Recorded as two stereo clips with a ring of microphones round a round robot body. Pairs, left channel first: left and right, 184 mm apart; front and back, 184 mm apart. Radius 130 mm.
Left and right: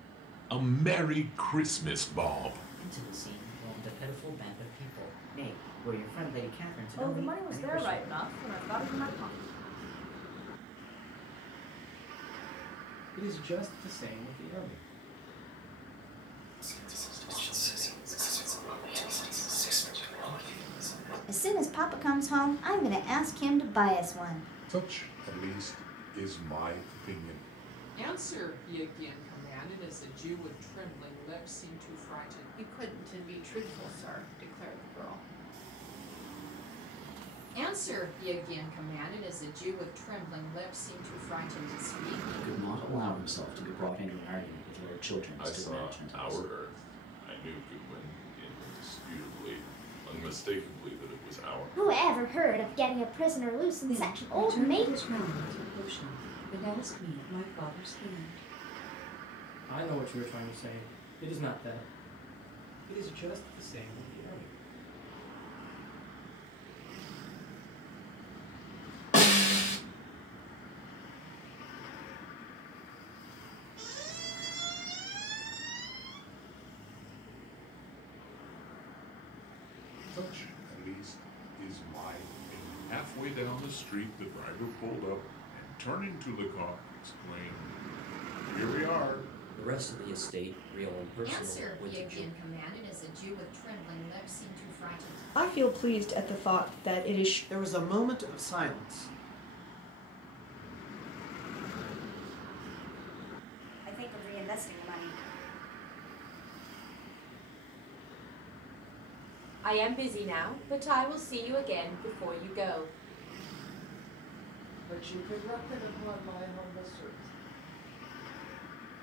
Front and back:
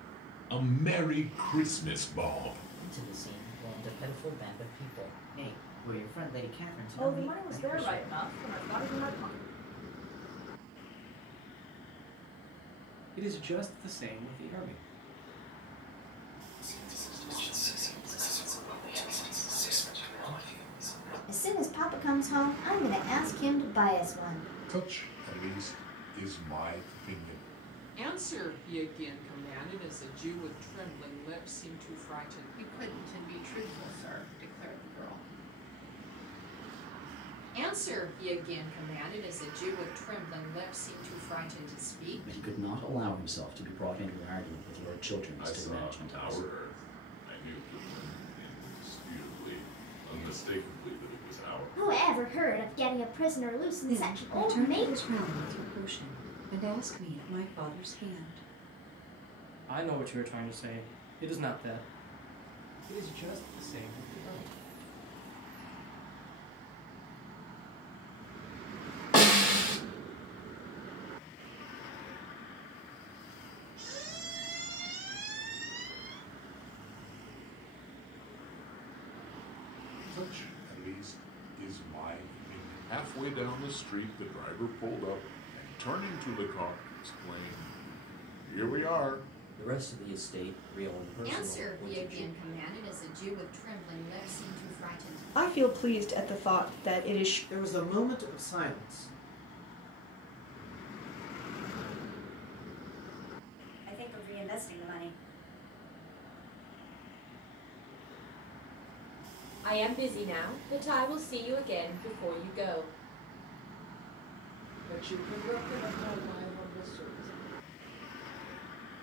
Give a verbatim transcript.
A Merry Christmas, Bob. Into the scene roamed a pitiful band of people. Nay, where your friend Lady Catherine told me... Oh, the money was there right enough, and I got it in my pocket. It is just the same with the army. As soon as Papa comes home, I'm going to ask him to buy us one. Such, at least, is my opinion. Answer, he again commanded, as the Jew with trembling lips seemed too frightened. You couldn't and be truthful, sir, declared the girl. Answer, he again commanded, as the Jew with trembling lips seemed too frightened to speak. He could not allow himself to be brought into an argument with Lord Chilterns to the management of our Earth. I knew Goodwin indisputably, unmistakably, that it was our. Who ever heard of getting a prisoner loose in such an old mate? Ocean, and ask me my father's hand. I know what you were trying to say. It is not that. It is just the same with the army. Such, at least, is my opinion. Halfway down the street, the driver pulled up and, turning to Lecoq, exclaimed, "Here we are." The rest of the estate, real and personal. Answer, he again commanded, as the Jew with trembling lips seemed too frightened. I feel pleased at the thought that it is. Sh there was a moment of silence. I think of reinvesting the money. I am busy now, but I will see you again before you go. But you could reckon upon my humble service.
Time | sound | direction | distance
0.5 | a man speaking | 5° left | 0.6 m
2.8 | a man speaking | 70° right | 1.2 m
5.3 | a man speaking | 20° left | 0.9 m
7.0 | a woman speaking | 15° right | 0.8 m
13.2 | a man speaking | 165° right | 0.7 m
16.6 | whispering | straight ahead | 1.8 m
21.3 | a woman speaking | 5° right | 0.8 m
24.7 | a man speaking | 135° right | 1.4 m
28.0 | a woman speaking | 75° left | 1.0 m
32.6 | a woman speaking | straight ahead | 1.6 m
37.5 | a woman speaking | 155° right | 0.9 m
42.3 | a man speaking | 5° left | 1.7 m
45.4 | a man speaking | straight ahead | 1.5 m
51.8 | a woman speaking | 5° right | 0.6 m
53.9 | a woman speaking | 155° left | 0.8 m
59.7 | a man speaking | 150° left | 0.9 m
62.9 | a man speaking | 50° left | 1.5 m
69.1 | a snare drum | 45° left | 1.3 m
73.8 | a squeak | 130° right | 0.7 m
80.1 | a man speaking | 165° left | 1.1 m
82.9 | a man speaking | 60° left | 0.6 m
89.6 | a man speaking | 55° right | 0.9 m
91.2 | a woman speaking | 150° right | 1.3 m
95.3 | a woman speaking | 40° left | 0.5 m
97.5 | a man speaking | 5° right | 0.9 m
103.9 | a woman speaking | 15° right | 1.5 m
109.6 | a woman speaking | 20° right | 1.3 m
114.9 | a woman speaking | 170° left | 1.1 m